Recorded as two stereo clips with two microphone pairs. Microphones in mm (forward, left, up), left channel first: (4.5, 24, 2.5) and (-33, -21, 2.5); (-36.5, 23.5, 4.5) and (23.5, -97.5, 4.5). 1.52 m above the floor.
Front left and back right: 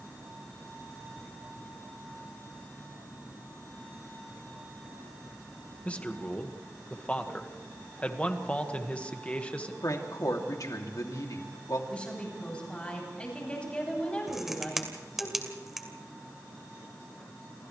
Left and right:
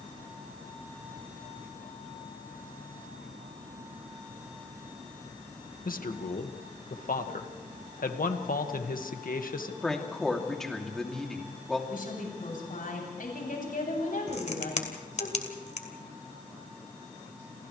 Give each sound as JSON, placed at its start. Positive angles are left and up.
{"t": 5.8, "sound": "a man speaking", "azimuth_deg": 120, "distance_m": 1.8}
{"t": 9.8, "sound": "a woman speaking", "azimuth_deg": 30, "distance_m": 3.0}
{"t": 11.9, "sound": "a woman speaking", "azimuth_deg": 120, "distance_m": 8.0}
{"t": 14.3, "sound": "a crack", "azimuth_deg": 145, "distance_m": 2.5}